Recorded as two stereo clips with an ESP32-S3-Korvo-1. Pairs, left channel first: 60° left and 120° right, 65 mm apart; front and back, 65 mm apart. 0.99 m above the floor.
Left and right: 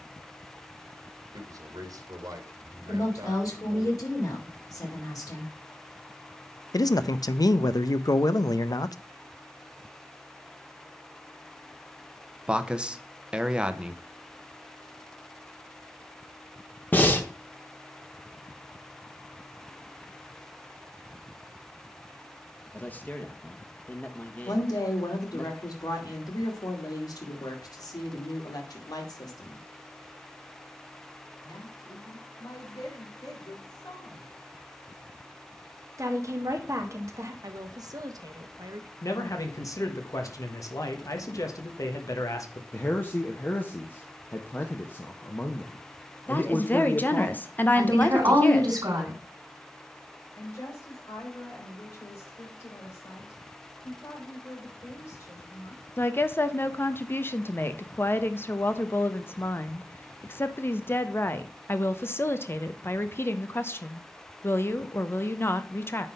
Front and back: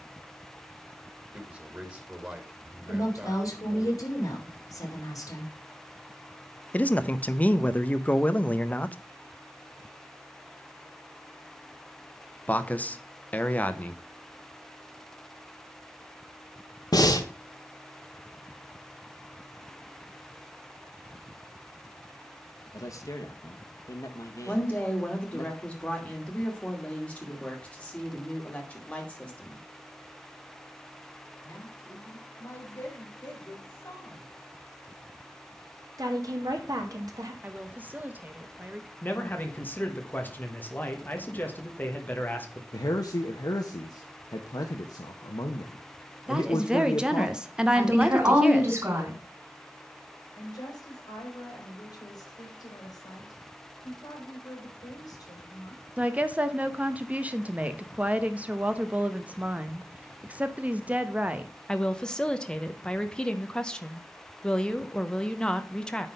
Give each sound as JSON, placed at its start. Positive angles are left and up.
{"t": 1.3, "sound": "a man speaking", "azimuth_deg": -115, "distance_m": 2.0}
{"t": 2.9, "sound": "a woman speaking", "azimuth_deg": 30, "distance_m": 3.5}
{"t": 6.7, "sound": "a man speaking", "azimuth_deg": 65, "distance_m": 0.6}
{"t": 12.5, "sound": "a man speaking", "azimuth_deg": -55, "distance_m": 0.7}
{"t": 16.9, "sound": "breathing", "azimuth_deg": 0, "distance_m": 1.2}
{"t": 22.7, "sound": "a man speaking", "azimuth_deg": 0, "distance_m": 1.4}
{"t": 24.4, "sound": "a woman speaking", "azimuth_deg": 70, "distance_m": 2.5}
{"t": 31.4, "sound": "a man speaking", "azimuth_deg": 60, "distance_m": 4.0}
{"t": 36.0, "sound": "a woman speaking", "azimuth_deg": -160, "distance_m": 1.7}
{"t": 37.4, "sound": "a woman speaking", "azimuth_deg": -115, "distance_m": 1.2}
{"t": 39.0, "sound": "a man speaking", "azimuth_deg": 55, "distance_m": 1.3}
{"t": 42.7, "sound": "a man speaking", "azimuth_deg": 0, "distance_m": 0.8}
{"t": 46.3, "sound": "a woman speaking", "azimuth_deg": 105, "distance_m": 0.8}
{"t": 47.8, "sound": "a woman speaking", "azimuth_deg": -130, "distance_m": 3.5}
{"t": 50.4, "sound": "a woman speaking", "azimuth_deg": 20, "distance_m": 4.5}
{"t": 56.0, "sound": "a woman speaking", "azimuth_deg": 110, "distance_m": 0.8}
{"t": 61.7, "sound": "a woman speaking", "azimuth_deg": 70, "distance_m": 0.8}